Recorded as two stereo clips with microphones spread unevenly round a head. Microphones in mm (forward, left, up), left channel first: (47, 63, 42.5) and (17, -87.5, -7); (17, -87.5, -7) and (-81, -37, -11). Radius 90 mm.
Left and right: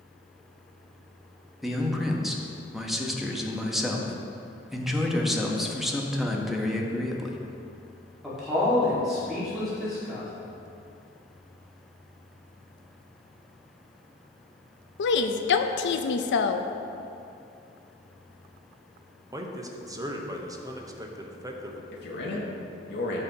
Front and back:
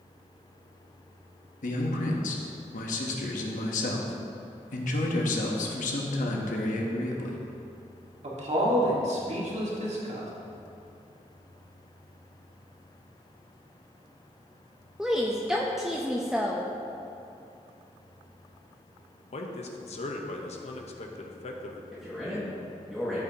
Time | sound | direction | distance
1.6 | a man speaking | 15° right | 1.2 m
8.2 | a man speaking | 170° left | 1.9 m
15.0 | a woman speaking | 65° left | 0.7 m
19.3 | a man speaking | 45° right | 1.0 m
21.9 | a man speaking | 65° left | 1.9 m